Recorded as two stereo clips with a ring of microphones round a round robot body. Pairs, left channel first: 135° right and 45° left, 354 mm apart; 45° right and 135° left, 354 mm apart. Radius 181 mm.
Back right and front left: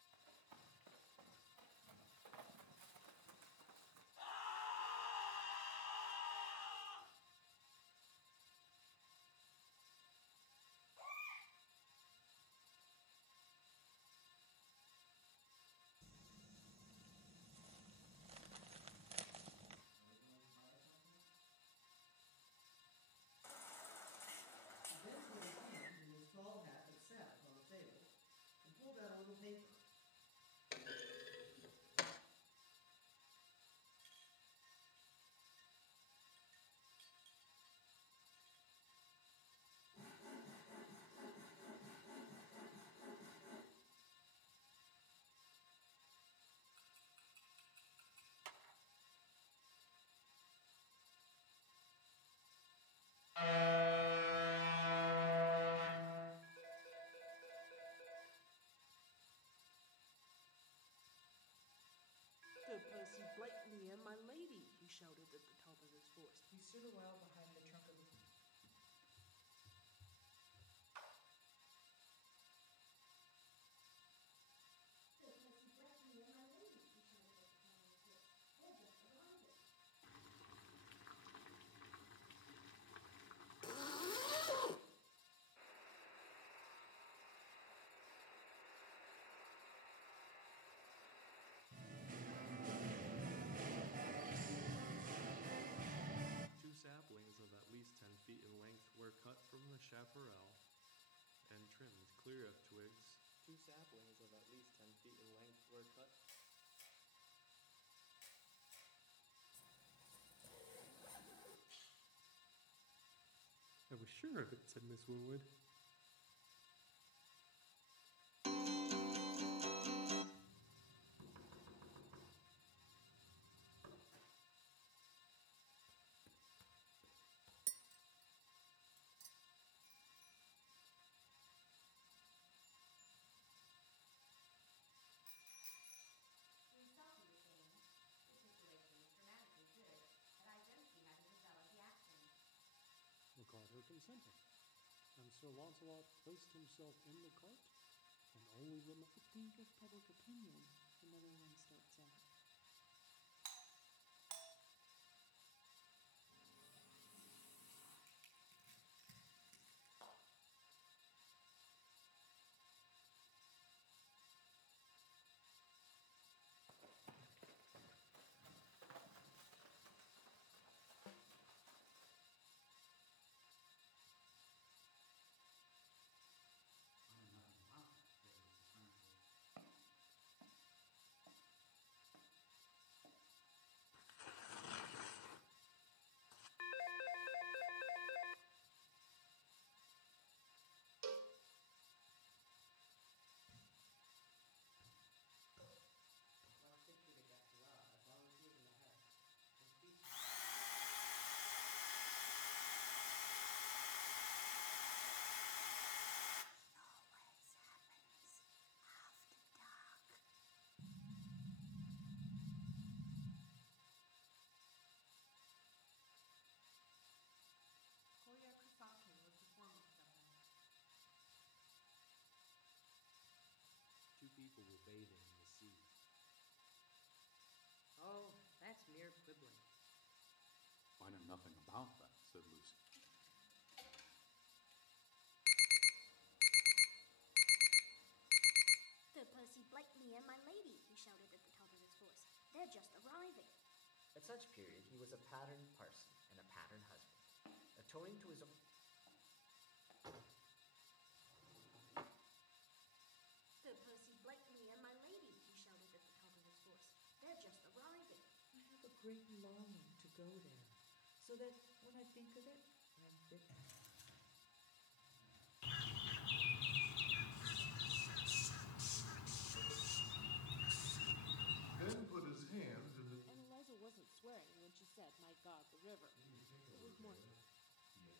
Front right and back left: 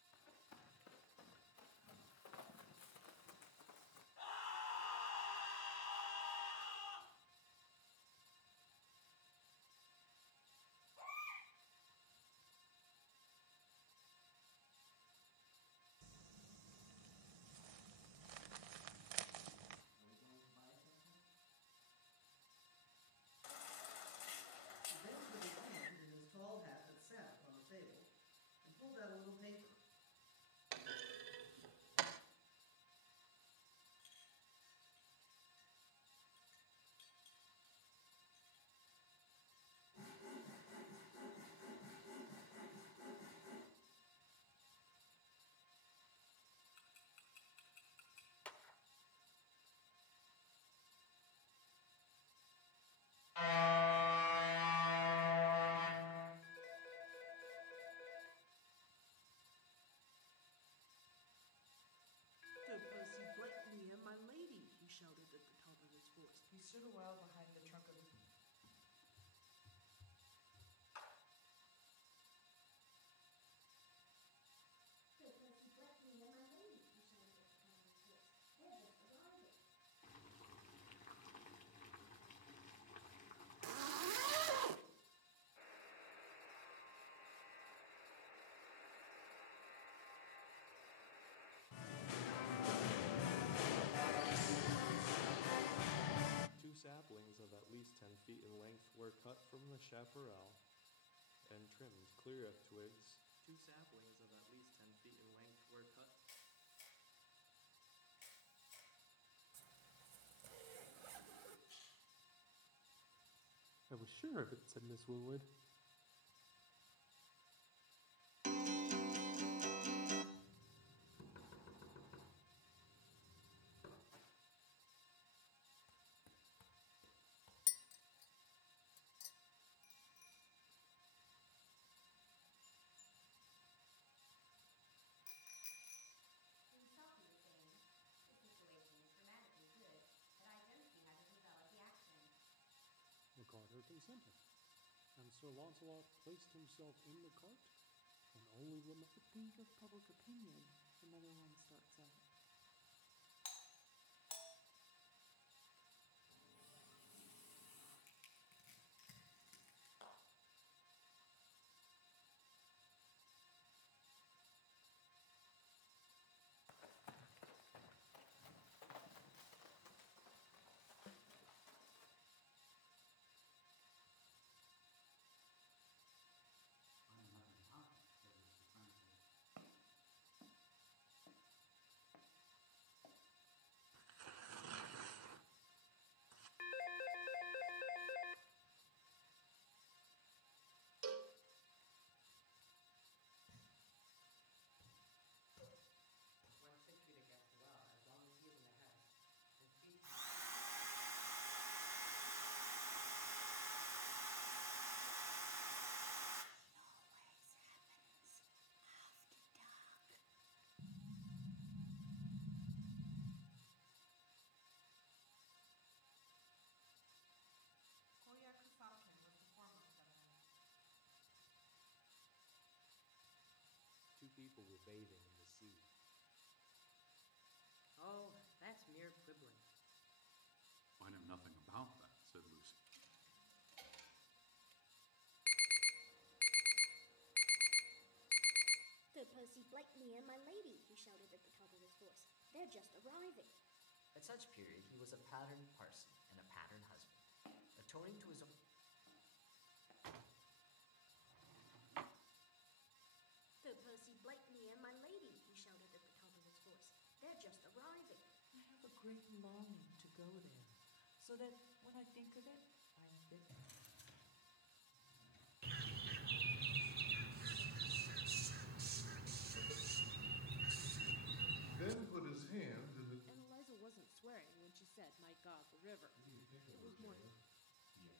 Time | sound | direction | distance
0.1 | running footsteps | 10° left | 3.5 m
4.2 | a scream | 90° right | 4.5 m
11.0 | a baby crying | 90° right | 9.5 m
16.0 | crumpling | 120° left | 0.8 m
19.9 | a man speaking | 5° right | 5 m
23.4 | a baby crying | 50° right | 1.6 m
24.9 | a man speaking | 65° right | 7.5 m
30.7 | a clunk | 160° left | 0.8 m
34.0 | a clink | 5° left | 5.5 m
39.9 | sawing | 60° right | 9 m
46.8 | ticking | 35° right | 4 m
48.5 | a clap | 40° left | 1.2 m
53.4 | a car horn | 90° right | 8.5 m
56.4 | a phone ringing | 15° right | 7.5 m
62.7 | a woman speaking | 130° left | 1.4 m
66.5 | a woman speaking | 70° right | 3 m
68.1 | a cupboard door | 85° right | 1.8 m
71.0 | a clap | 5° left | 5 m
75.2 | a woman speaking | 100° right | 7.5 m
80.0 | boiling | 100° right | 1.6 m
83.6 | a zipper | 150° left | 0.7 m
85.6 | a buzzer | 45° right | 7.5 m
91.7 | singing | 25° right | 0.5 m
96.6 | a man speaking | 25° left | 0.9 m
103.4 | a man speaking | 110° left | 1.4 m
106.3 | a camera shutter | 85° right | 5.5 m
109.5 | a zipper | 145° left | 1.1 m
111.7 | a splash | 100° right | 8 m
113.9 | a man speaking | 70° left | 0.7 m
118.4 | a guitar | 95° left | 1.0 m
120.3 | knocking | 20° left | 3.5 m
124.1 | a gunshot | 80° right | 8.5 m
125.9 | footsteps | 70° right | 2.5 m
127.7 | tapping | 15° right | 0.6 m
129.8 | a bicycle bell | 60° right | 4 m
136.7 | a woman speaking | 90° right | 3.5 m
143.3 | a man speaking | straight behind | 0.7 m
149.2 | a woman speaking | 150° right | 1.1 m
153.4 | a doorbell | 25° left | 1.7 m
156.3 | a running tap | 75° right | 8.5 m
158.1 | crushing | 15° right | 5.5 m
160.0 | a clap | 50° right | 5 m
166.7 | running footsteps | 30° right | 1.4 m
171.1 | a snare drum | 105° right | 0.5 m
177.1 | a man speaking | 85° right | 4.5 m
179.6 | footsteps | 85° left | 1.5 m
183.9 | tearing paper | 175° right | 0.7 m
186.6 | a phone ringing | 105° right | 0.6 m
191.0 | a cowbell | 85° left | 1.1 m
193.5 | a pop | 10° right | 7.5 m
196.6 | a man speaking | 35° right | 9 m
200.0 | a drill | 140° right | 2.0 m
206.5 | whispering | 160° left | 0.8 m
210.8 | an explosion | 85° left | 1.3 m
218.2 | a woman speaking | 170° left | 2.5 m
224.2 | a man speaking | 135° right | 0.9 m
228.0 | a man speaking | 85° right | 1.5 m
231.0 | a man speaking | 155° left | 1.1 m
232.9 | a dropped coin | 170° left | 3 m
235.5 | an alarm | 130° right | 0.7 m
239.1 | a woman speaking | 160° right | 1.1 m
244.2 | a man speaking | 50° right | 2.0 m
247.4 | footsteps | 85° right | 4 m
250.0 | a drawer | 125° left | 0.7 m
253.6 | a woman speaking | straight ahead | 1.8 m
258.5 | a woman speaking | 75° right | 1.7 m
263.5 | a drawer | 105° right | 5 m
265.6 | a bird | 165° right | 0.9 m
271.6 | a man speaking | 100° right | 2.5 m
273.3 | a woman speaking | 75° right | 0.8 m
276.1 | a man speaking | 50° right | 9 m